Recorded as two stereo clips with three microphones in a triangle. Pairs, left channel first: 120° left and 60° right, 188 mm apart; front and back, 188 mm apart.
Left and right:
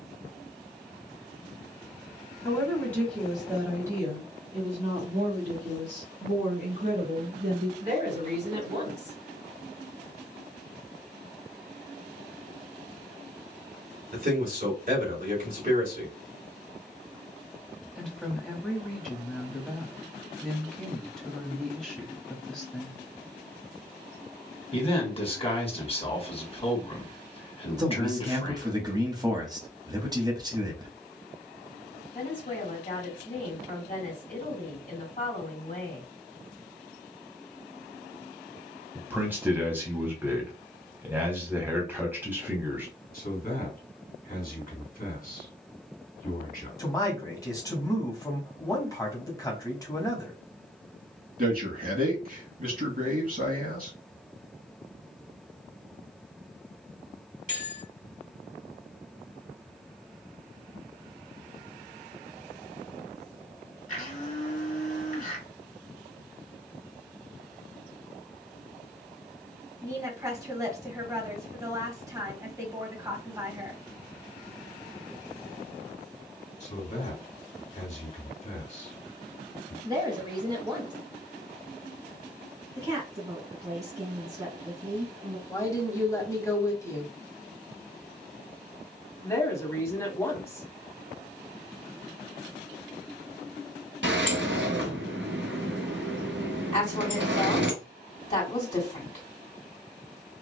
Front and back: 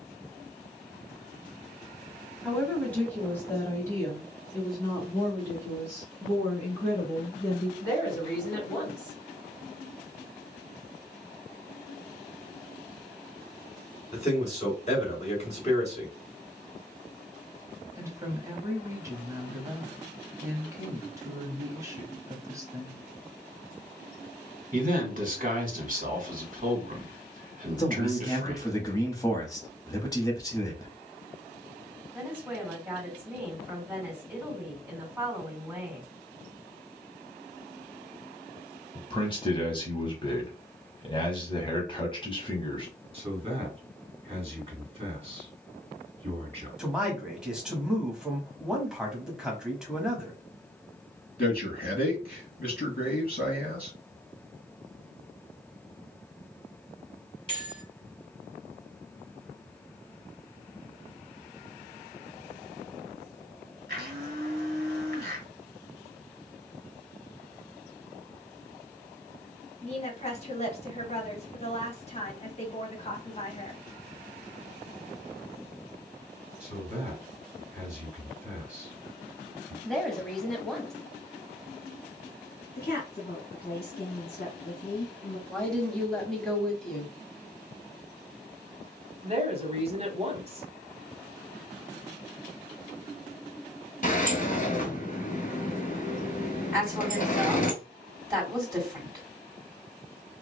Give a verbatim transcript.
However ridiculous that idea, it was not more ridiculous or incredible than the... There is a reason it was. The thing was so evidently a conspiracy. And from every region round about, men came to learn the issue of this thing. He then disguised himself as a pilgrim and so returned we scampered for the green forest. Liberty, liberty, lib. Venezuela got its name from Venice, Italy, in the following way. The prince did as he was bid, and as the hair touched his fingers, so that, as you confess, you are just. To migrate is to move from one part of the country to another. Does your head ache, Mister Graves, I ask? Nina pressed her lips to her brother's for the last time as they bore the coffin by her. So that, as you confess. There is a reason at once. The cats about the place came and slept with me. Why didn't you let me go with you? There is a reason at once. As for himself, that was different.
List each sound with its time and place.
2.4 s a woman speaking: 80° left, 1.3 m; by 7.7 s 65° right, 2.5 m
7.8 s a woman speaking: 60° right, 2.5 m
14.1 s a man speaking: 45° right, 2.5 m
17.9 s a woman speaking: 160° right, 0.9 m
24.7 s a man speaking: 165° left, 1.4 m
27.8 s a man speaking: 35° right, 1.0 m
32.1 s a woman speaking: 120° left, 2 m
39.0 s a man speaking: 5° left, 1.1 m
43.1 s a man speaking: 135° left, 1.9 m
46.8 s a man speaking: 105° left, 1.0 m
51.4 s a man speaking: 30° right, 2.5 m
57.5 s a bell: 50° right, 2.5 m
63.9 s a blender: 160° left, 1.8 m
69.8 s a woman speaking: straight ahead, 1.4 m
76.6 s a man speaking: 150° left, 2.0 m
79.8 s a woman speaking: 85° right, 1.0 m
82.8 s a woman speaking: 15° right, 1.5 m
85.5 s a woman speaking: 80° left, 0.9 m
89.2 s a woman speaking: 175° right, 1.1 m
94.0 s a sliding door: 45° right, 0.9 m
96.7 s a woman speaking: 115° left, 2 m